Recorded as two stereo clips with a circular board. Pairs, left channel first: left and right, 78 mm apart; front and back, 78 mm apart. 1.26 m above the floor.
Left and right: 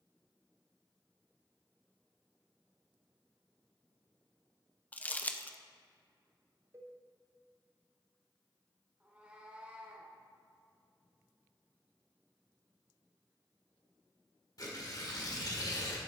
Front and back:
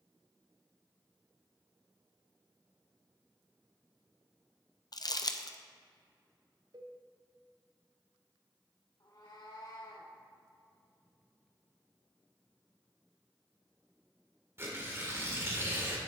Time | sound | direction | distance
4.9 | crumpling | 20° left | 0.7 m
6.7 | a cowbell | 145° right | 1.0 m
9.0 | a cat meowing | 20° right | 2 m
14.6 | tearing paper | 125° left | 1.9 m